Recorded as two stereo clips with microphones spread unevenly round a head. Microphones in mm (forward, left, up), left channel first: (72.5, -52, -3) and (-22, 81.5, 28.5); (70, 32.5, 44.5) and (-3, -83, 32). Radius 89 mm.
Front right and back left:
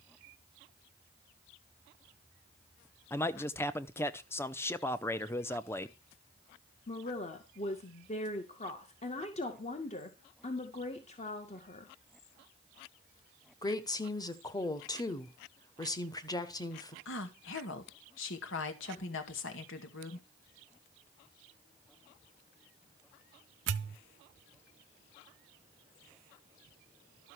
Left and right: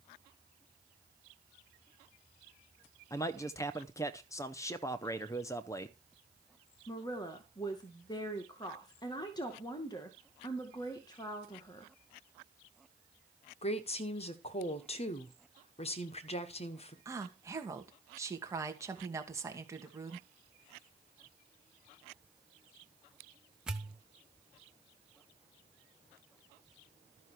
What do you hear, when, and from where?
3.1 s a man speaking: 30° left, 0.6 m
6.9 s a woman speaking: 5° right, 2.0 m
13.6 s a woman speaking: 15° left, 1.6 m
17.1 s a woman speaking: 50° right, 2 m
23.7 s a pop: 150° left, 0.6 m